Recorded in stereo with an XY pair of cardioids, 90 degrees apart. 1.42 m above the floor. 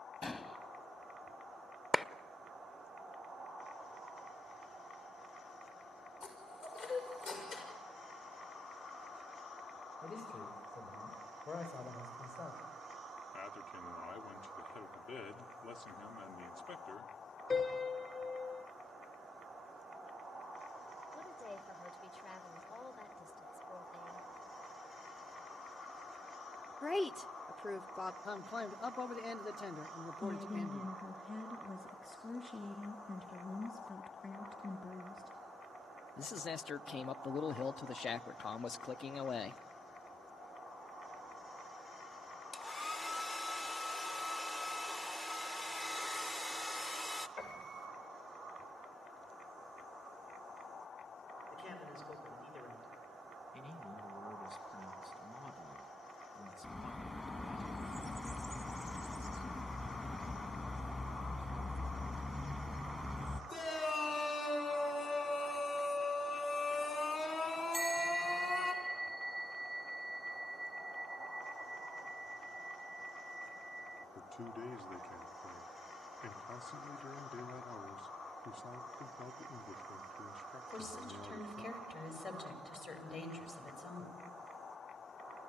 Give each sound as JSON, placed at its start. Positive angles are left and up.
{"t": 0.2, "sound": "an explosion", "azimuth_deg": 35, "distance_m": 1.5}
{"t": 1.9, "sound": "a clap", "azimuth_deg": 20, "distance_m": 0.7}
{"t": 6.2, "sound": "a chime", "azimuth_deg": 70, "distance_m": 6.0}
{"t": 10.0, "sound": "a man speaking", "azimuth_deg": 45, "distance_m": 8.5}
{"t": 13.3, "sound": "a man speaking", "azimuth_deg": 65, "distance_m": 1.4}
{"t": 17.5, "sound": "a piano", "azimuth_deg": 45, "distance_m": 4.0}
{"t": 21.1, "sound": "a woman speaking", "azimuth_deg": 35, "distance_m": 1.1}
{"t": 26.8, "sound": "a woman speaking", "azimuth_deg": 30, "distance_m": 0.7}
{"t": 28.2, "sound": "a man speaking", "azimuth_deg": 45, "distance_m": 0.7}
{"t": 30.2, "sound": "a woman speaking", "azimuth_deg": 35, "distance_m": 2.0}
{"t": 36.2, "sound": "a man speaking", "azimuth_deg": 55, "distance_m": 0.5}
{"t": 42.5, "sound": "a hair dryer", "azimuth_deg": 40, "distance_m": 1.0}
{"t": 47.4, "sound": "a piano", "azimuth_deg": 65, "distance_m": 3.5}
{"t": 51.5, "sound": "a man speaking", "azimuth_deg": 65, "distance_m": 5.5}
{"t": 53.5, "sound": "a man speaking", "azimuth_deg": 40, "distance_m": 2.0}
{"t": 56.6, "sound": "a bird", "azimuth_deg": 35, "distance_m": 1.7}
{"t": 63.5, "sound": "a shout", "azimuth_deg": 55, "distance_m": 6.5}
{"t": 67.7, "sound": "a bell", "azimuth_deg": -5, "distance_m": 0.6}
{"t": 74.2, "sound": "a man speaking", "azimuth_deg": 65, "distance_m": 1.2}
{"t": 80.7, "sound": "a woman speaking", "azimuth_deg": 60, "distance_m": 4.5}